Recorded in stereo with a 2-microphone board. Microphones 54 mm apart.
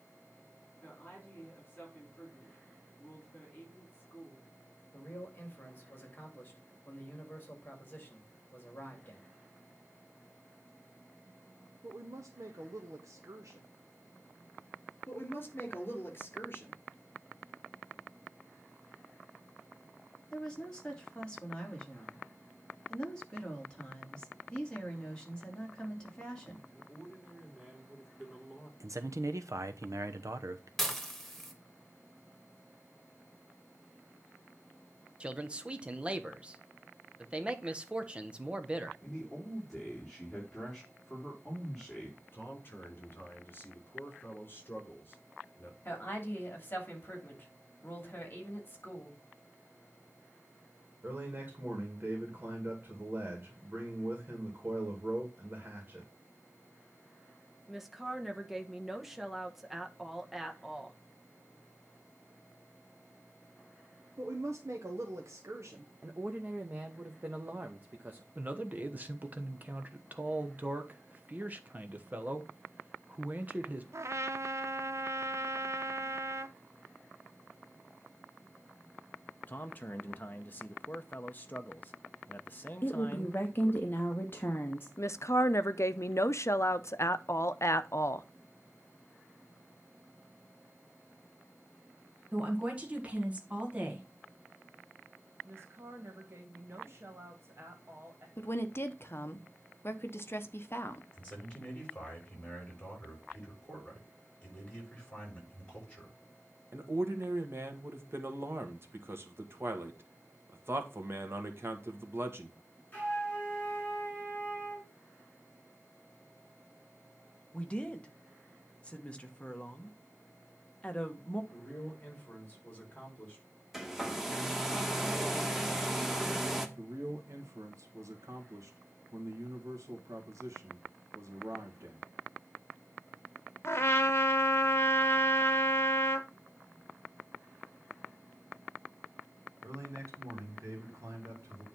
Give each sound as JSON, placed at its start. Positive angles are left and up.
{"t": 0.8, "sound": "a woman speaking", "side_deg": 35, "distance_m": 4.0}
{"t": 4.9, "sound": "a man speaking", "side_deg": 30, "distance_m": 3.0}
{"t": 11.8, "sound": "a woman speaking", "side_deg": -80, "distance_m": 1.0}
{"t": 15.1, "sound": "a woman speaking", "side_deg": 40, "distance_m": 3.5}
{"t": 20.3, "sound": "a woman speaking", "side_deg": 15, "distance_m": 2.5}
{"t": 26.7, "sound": "a man speaking", "side_deg": -10, "distance_m": 3.0}
{"t": 28.8, "sound": "a man speaking", "side_deg": -80, "distance_m": 0.9}
{"t": 30.8, "sound": "dishes clattering", "side_deg": 5, "distance_m": 1.4}
{"t": 35.2, "sound": "a man speaking", "side_deg": -20, "distance_m": 1.0}
{"t": 39.0, "sound": "a man speaking", "side_deg": 5, "distance_m": 4.0}
{"t": 42.3, "sound": "a man speaking", "side_deg": 35, "distance_m": 4.0}
{"t": 45.9, "sound": "a woman speaking", "side_deg": 35, "distance_m": 3.0}
{"t": 51.0, "sound": "a man speaking", "side_deg": -35, "distance_m": 2.0}
{"t": 57.7, "sound": "a woman speaking", "side_deg": -5, "distance_m": 1.2}
{"t": 64.2, "sound": "a woman speaking", "side_deg": -65, "distance_m": 1.1}
{"t": 66.0, "sound": "a man speaking", "side_deg": -30, "distance_m": 0.9}
{"t": 68.3, "sound": "a man speaking", "side_deg": -35, "distance_m": 1.1}
{"t": 73.9, "sound": "a trumpet", "side_deg": -60, "distance_m": 0.5}
{"t": 79.5, "sound": "a man speaking", "side_deg": 30, "distance_m": 0.6}
{"t": 82.8, "sound": "a woman speaking", "side_deg": 40, "distance_m": 0.8}
{"t": 85.0, "sound": "a woman speaking", "side_deg": 60, "distance_m": 0.6}
{"t": 92.3, "sound": "a woman speaking", "side_deg": -25, "distance_m": 1.6}
{"t": 95.4, "sound": "a woman speaking", "side_deg": -50, "distance_m": 2.0}
{"t": 98.4, "sound": "a woman speaking", "side_deg": 45, "distance_m": 0.9}
{"t": 101.1, "sound": "a man speaking", "side_deg": 20, "distance_m": 6.5}
{"t": 106.7, "sound": "a man speaking", "side_deg": -45, "distance_m": 1.4}
{"t": 112.9, "sound": "a flute", "side_deg": 30, "distance_m": 6.0}
{"t": 117.5, "sound": "a woman speaking", "side_deg": 20, "distance_m": 1.1}
{"t": 121.5, "sound": "a man speaking", "side_deg": 25, "distance_m": 3.5}
{"t": 123.7, "sound": "a hair dryer", "side_deg": -5, "distance_m": 1.1}
{"t": 126.8, "sound": "a man speaking", "side_deg": -70, "distance_m": 1.8}
{"t": 133.7, "sound": "a trumpet", "side_deg": 50, "distance_m": 0.8}
{"t": 139.6, "sound": "a man speaking", "side_deg": -75, "distance_m": 2.5}